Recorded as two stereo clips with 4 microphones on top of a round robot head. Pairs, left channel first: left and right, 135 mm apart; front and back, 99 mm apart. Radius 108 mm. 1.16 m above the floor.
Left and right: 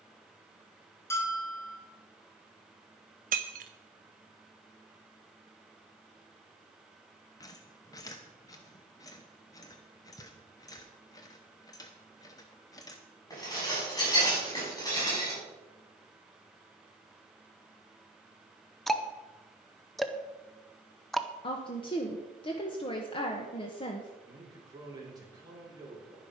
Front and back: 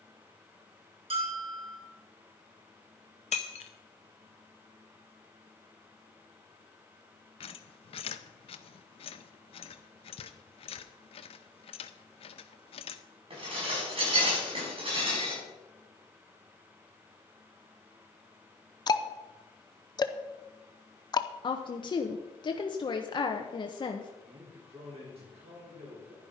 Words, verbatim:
Often, too, Dickens' stories are, in a sense,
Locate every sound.
1.1 s a bell: 160° left, 3 m
3.3 s breaking glass: 45° right, 0.5 m
7.4 s a squeak: 20° left, 0.6 m
13.3 s dishes clattering: 150° left, 6 m
18.9 s ticking: straight ahead, 0.8 m
21.4 s a woman speaking: 35° left, 1.1 m
24.2 s a man speaking: 150° right, 5 m